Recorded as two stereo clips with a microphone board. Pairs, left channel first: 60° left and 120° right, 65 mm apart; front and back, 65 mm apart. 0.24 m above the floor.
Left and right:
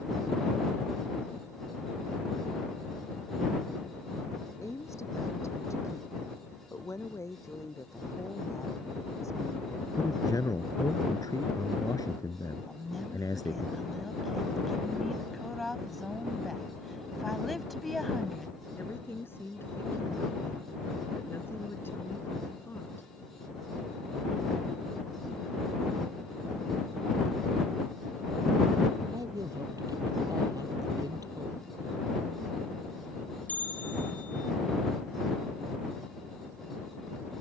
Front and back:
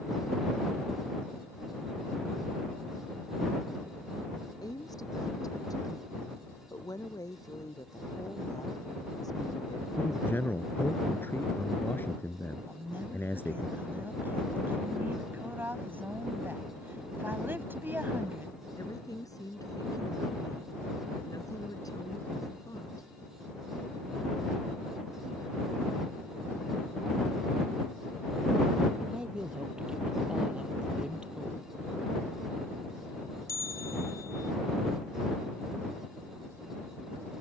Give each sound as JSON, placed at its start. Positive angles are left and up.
{"t": 4.6, "sound": "a woman speaking", "azimuth_deg": 20}
{"t": 9.9, "sound": "a man speaking", "azimuth_deg": 55}
{"t": 12.7, "sound": "a woman speaking", "azimuth_deg": 150}
{"t": 18.8, "sound": "a woman speaking", "azimuth_deg": 10}
{"t": 29.1, "sound": "a woman speaking", "azimuth_deg": -105}
{"t": 33.5, "sound": "a bell", "azimuth_deg": 5}